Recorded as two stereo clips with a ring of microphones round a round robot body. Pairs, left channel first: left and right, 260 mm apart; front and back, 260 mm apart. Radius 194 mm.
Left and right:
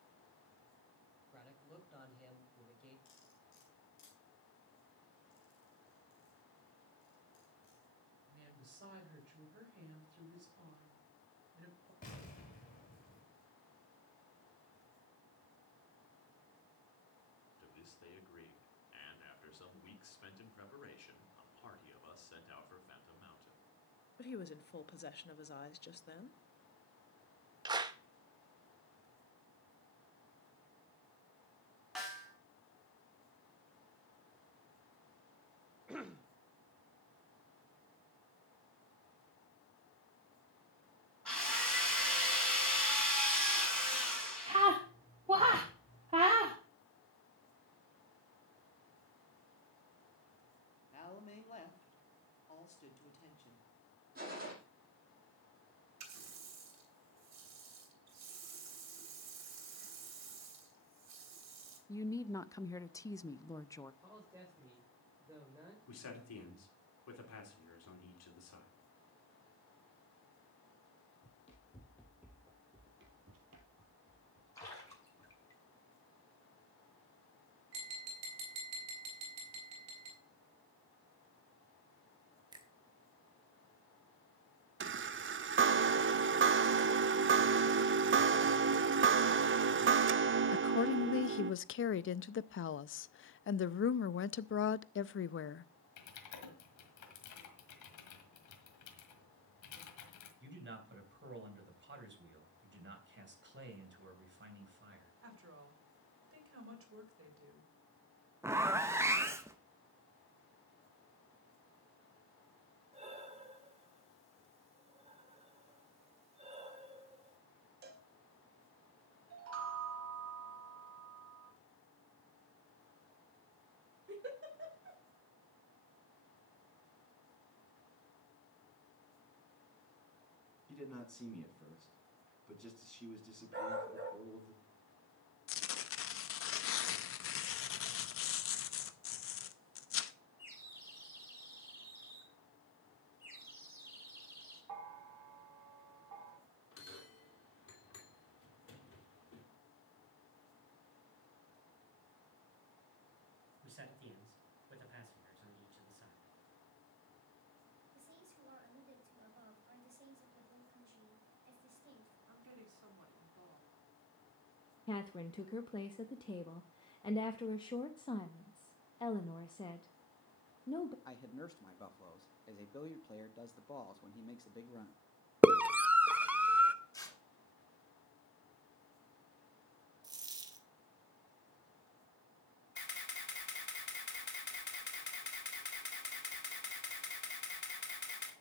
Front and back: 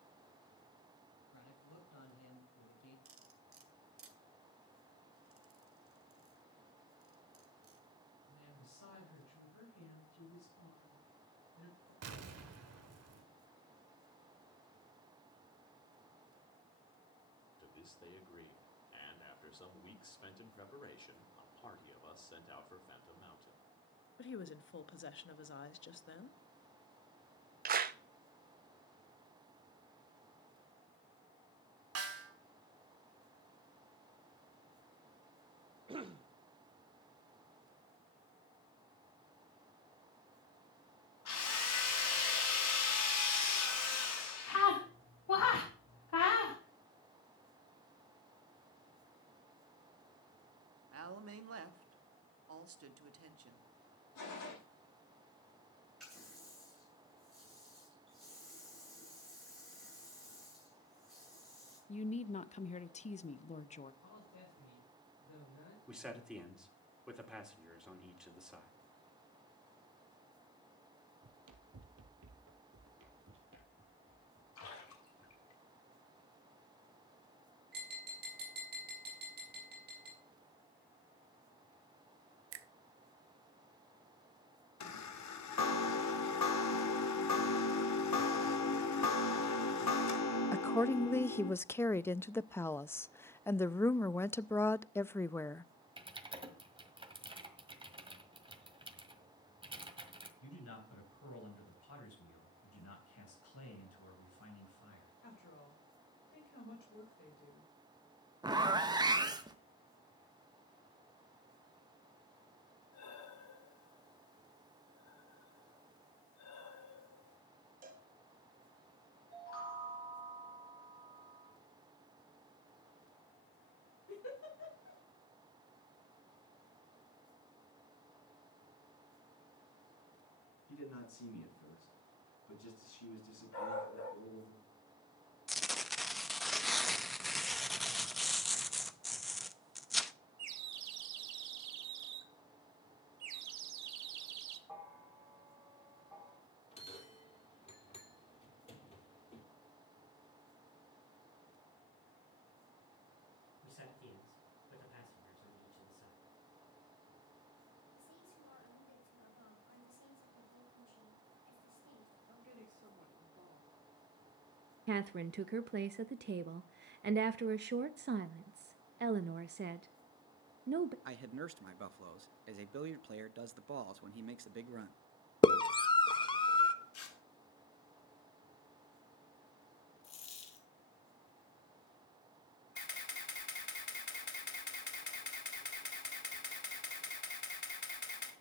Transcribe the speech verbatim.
Craddock looked on him with a gape. The man beside her drew her hand through his arm and to this they agreed, and after some weeks spent in preparation, a party of us set out for Phantom Mountain. But he was in full possession of his eyes just then. Alamein left. All stood to attention. You need not come here to tease me, Lord Jork. All death me, though none. We sat at the ends, with the passengers on each of the side. Accordingly, he was carried into the palace, and the rumor went abroad everywhere. You do not put a pearl under the potter's wheel. You do not cast clay into a refining fire. After all, think how much work they do. He did not see me at first, but just as she was disappearing from the world of We sat at the ends, with the passengers on each of the sides. The saints who are alluded to above are the saints of the whole country, as distinct from getting somewhat involved. Catherine took her place at the table, and after a short silence, Eleanor said, No, but I had nursed my buffaloes, as a billiard player does the balls when he makes a big run.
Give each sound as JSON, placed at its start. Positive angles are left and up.
{"t": 1.3, "sound": "a man speaking", "azimuth_deg": 5, "distance_m": 4.5}
{"t": 3.0, "sound": "cutlery clinking", "azimuth_deg": 145, "distance_m": 1.8}
{"t": 8.3, "sound": "a woman speaking", "azimuth_deg": -45, "distance_m": 3.5}
{"t": 12.0, "sound": "an explosion", "azimuth_deg": 160, "distance_m": 1.2}
{"t": 17.6, "sound": "a man speaking", "azimuth_deg": 70, "distance_m": 2.0}
{"t": 24.2, "sound": "a woman speaking", "azimuth_deg": 40, "distance_m": 0.9}
{"t": 27.6, "sound": "a clap", "azimuth_deg": -155, "distance_m": 0.5}
{"t": 31.9, "sound": "a snare drum", "azimuth_deg": 180, "distance_m": 2.0}
{"t": 35.9, "sound": "a cough", "azimuth_deg": -170, "distance_m": 0.5}
{"t": 41.2, "sound": "a drill", "azimuth_deg": 5, "distance_m": 7.0}
{"t": 44.5, "sound": "a scream", "azimuth_deg": -25, "distance_m": 1.9}
{"t": 50.9, "sound": "a woman speaking", "azimuth_deg": 155, "distance_m": 1.2}
{"t": 54.1, "sound": "a gunshot", "azimuth_deg": -35, "distance_m": 6.0}
{"t": 56.0, "sound": "a running tap", "azimuth_deg": -90, "distance_m": 3.0}
{"t": 61.9, "sound": "a woman speaking", "azimuth_deg": 25, "distance_m": 0.6}
{"t": 64.0, "sound": "a man speaking", "azimuth_deg": -10, "distance_m": 3.5}
{"t": 65.9, "sound": "a man speaking", "azimuth_deg": 95, "distance_m": 3.0}
{"t": 71.2, "sound": "running footsteps", "azimuth_deg": 160, "distance_m": 1.6}
{"t": 74.5, "sound": "a splash", "azimuth_deg": 15, "distance_m": 6.5}
{"t": 77.7, "sound": "tapping", "azimuth_deg": -120, "distance_m": 3.5}
{"t": 82.5, "sound": "a finger snap", "azimuth_deg": -160, "distance_m": 0.6}
{"t": 84.8, "sound": "a chime", "azimuth_deg": -45, "distance_m": 0.7}
{"t": 90.5, "sound": "a woman speaking", "azimuth_deg": 80, "distance_m": 0.5}
{"t": 96.0, "sound": "typing on a keyboard", "azimuth_deg": 110, "distance_m": 1.7}
{"t": 100.4, "sound": "a man speaking", "azimuth_deg": -45, "distance_m": 4.0}
{"t": 105.2, "sound": "a woman speaking", "azimuth_deg": -60, "distance_m": 3.5}
{"t": 108.4, "sound": "a zipper", "azimuth_deg": -145, "distance_m": 0.9}
{"t": 112.9, "sound": "breathing", "azimuth_deg": -25, "distance_m": 2.5}
{"t": 117.8, "sound": "a cowbell", "azimuth_deg": -130, "distance_m": 1.0}
{"t": 119.3, "sound": "a chime", "azimuth_deg": -65, "distance_m": 2.0}
{"t": 124.1, "sound": "a giggle", "azimuth_deg": -45, "distance_m": 4.0}
{"t": 130.7, "sound": "a man speaking", "azimuth_deg": 5, "distance_m": 6.0}
{"t": 133.5, "sound": "a dog barking", "azimuth_deg": -45, "distance_m": 4.5}
{"t": 135.5, "sound": "tearing paper", "azimuth_deg": 90, "distance_m": 0.7}
{"t": 140.4, "sound": "a bird", "azimuth_deg": -175, "distance_m": 0.9}
{"t": 144.7, "sound": "a bell", "azimuth_deg": -95, "distance_m": 1.3}
{"t": 146.7, "sound": "a bell", "azimuth_deg": 65, "distance_m": 3.0}
{"t": 153.6, "sound": "a man speaking", "azimuth_deg": -50, "distance_m": 5.0}
{"t": 157.9, "sound": "a woman speaking", "azimuth_deg": -40, "distance_m": 6.0}
{"t": 162.3, "sound": "a woman speaking", "azimuth_deg": -115, "distance_m": 2.5}
{"t": 164.9, "sound": "a woman speaking", "azimuth_deg": 155, "distance_m": 0.6}
{"t": 171.1, "sound": "a man speaking", "azimuth_deg": 160, "distance_m": 0.5}
{"t": 175.4, "sound": "a scream", "azimuth_deg": -20, "distance_m": 0.9}
{"t": 176.9, "sound": "tearing paper", "azimuth_deg": 15, "distance_m": 2.0}
{"t": 180.0, "sound": "a dropped coin", "azimuth_deg": -35, "distance_m": 0.8}
{"t": 182.8, "sound": "a camera shutter", "azimuth_deg": 45, "distance_m": 3.5}